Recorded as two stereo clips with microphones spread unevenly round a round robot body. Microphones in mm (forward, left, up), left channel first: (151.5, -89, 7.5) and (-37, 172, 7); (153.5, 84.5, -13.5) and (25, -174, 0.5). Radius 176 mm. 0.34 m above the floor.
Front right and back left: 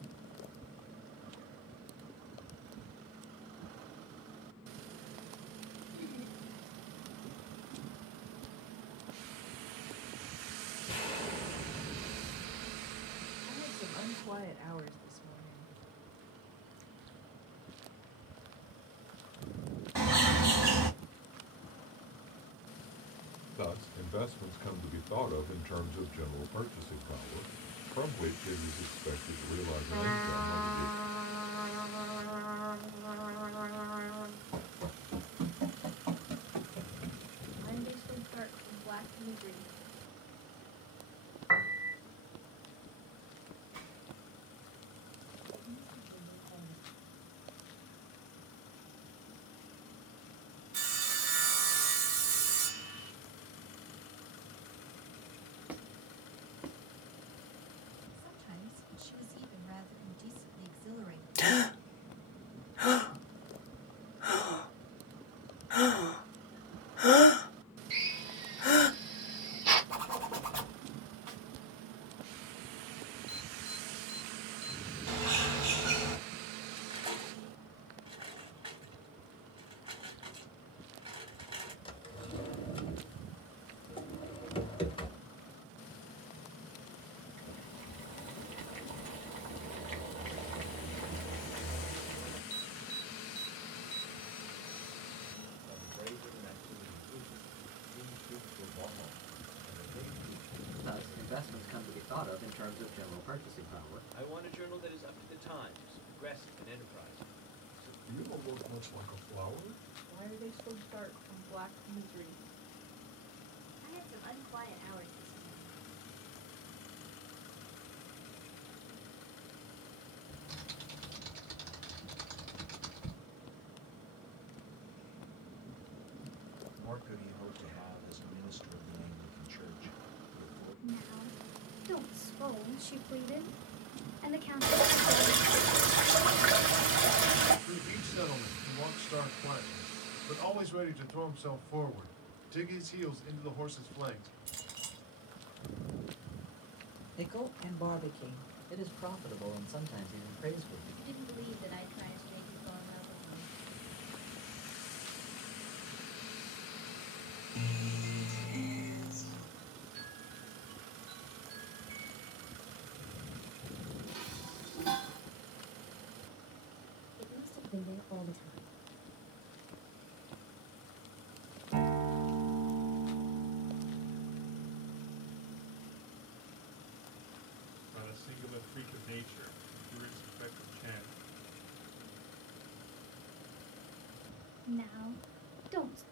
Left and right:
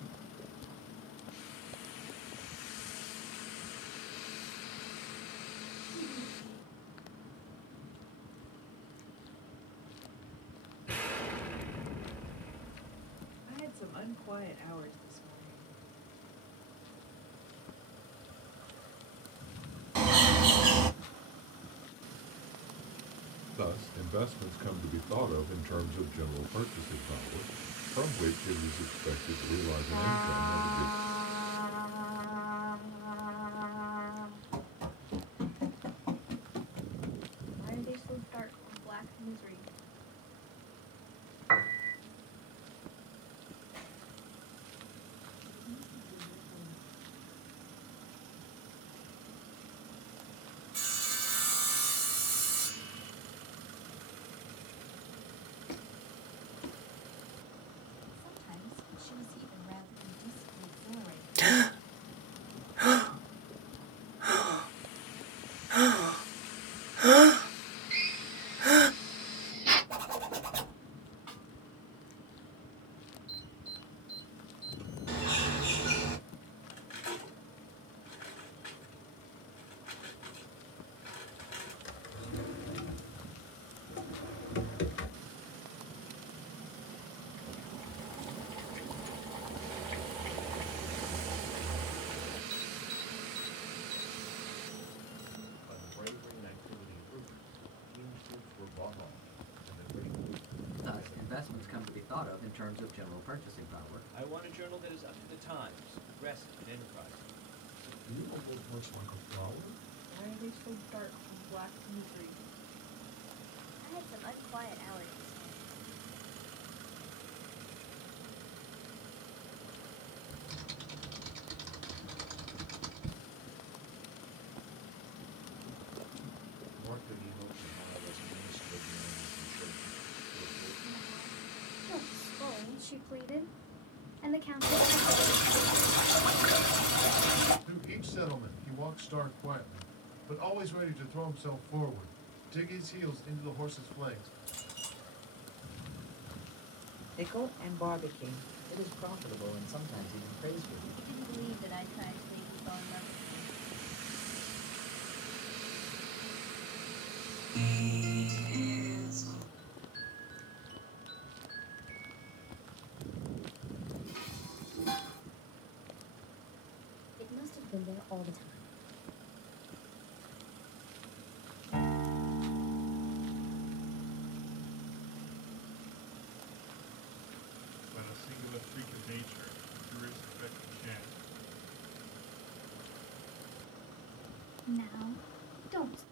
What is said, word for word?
Unquiet hours this morning. Thus, investments come to be thought of in terms of general purchasing power, from which it is expected to realize an income on the given. Dangerously dark from black to green. Investments come to be thought of in terms of general purchasing power. I want a journal that is up to the times, aggressive and enterprising. You don't look much like a flower. Why are they so dark from black to misery? I had some unquiet hours this morning. What could you hope to have as minister of men in church? Don't scold, she pleaded. And the countess... Each settlement, he walks stark quietly, but always ready to throw himself forward, dig his heels into the horse's flanks. Pickle and barbecue. It is profitable and sometimes even praiseworthy. You didn't believe that I tried to make you fall in love with been there all the time. But a singular freak of nature, curious effect of chance. Now, don't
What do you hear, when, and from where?
5.9 s laughter: 95° left, 1.6 m
10.9 s an explosion: 5° right, 0.7 m
13.5 s a woman speaking: 65° left, 1.0 m
19.9 s a bird: 150° right, 0.8 m
23.6 s a man speaking: 90° right, 0.9 m
29.9 s a trumpet: 110° left, 1.8 m
34.5 s running footsteps: 155° right, 0.8 m; by 37.2 s 120° left, 1.5 m
37.6 s a woman speaking: 100° left, 1.6 m
41.5 s a piano: 135° right, 1.0 m
43.7 s a gunshot: 160° left, 1.0 m
45.5 s a woman speaking: 120° left, 1.5 m
50.7 s sawing: 170° left, 0.7 m
55.7 s a squeak: 45° left, 0.5 m
58.1 s a woman speaking: 155° left, 1.8 m
61.4 s a gasp: 60° right, 0.6 m
67.9 s a drill: 175° left, 1.1 m
69.9 s a zipper: 155° right, 1.6 m
71.3 s a snare drum: 155° left, 1.0 m
73.3 s an alarm: 170° left, 1.2 m
75.1 s a bird: 125° left, 1.4 m
76.7 s cutlery clinking: 50° left, 1.3 m
81.8 s a drawer: 20° left, 0.6 m
87.4 s boiling: 175° left, 0.8 m
92.5 s an alarm: 95° right, 0.9 m
95.7 s a man speaking: 90° left, 1.6 m
100.8 s a man speaking: 170° left, 1.8 m
104.1 s a man speaking: 135° right, 0.9 m
108.1 s a man speaking: 95° left, 1.7 m
110.1 s a woman speaking: 170° right, 1.0 m
113.8 s a woman speaking: 165° left, 1.2 m
120.3 s typing on a keyboard: straight behind, 1.2 m
126.8 s a man speaking: straight behind, 1.5 m
130.8 s a woman speaking: 130° left, 0.9 m
134.6 s dripping: 85° left, 1.1 m
137.7 s a man speaking: 125° left, 1.6 m
144.5 s a clink: 115° left, 1.6 m
147.2 s a woman speaking: 5° right, 0.9 m
148.7 s a man speaking: 20° left, 1.2 m
150.9 s a woman speaking: 140° left, 1.5 m
157.6 s a guitar: 90° right, 0.6 m
159.6 s a chime: 165° right, 1.7 m
164.1 s dishes clattering: 125° left, 1.5 m
167.2 s a woman speaking: 5° left, 0.9 m
171.7 s a guitar: 115° left, 2.0 m
177.9 s a man speaking: 175° left, 1.5 m
184.7 s a woman speaking: 70° left, 1.1 m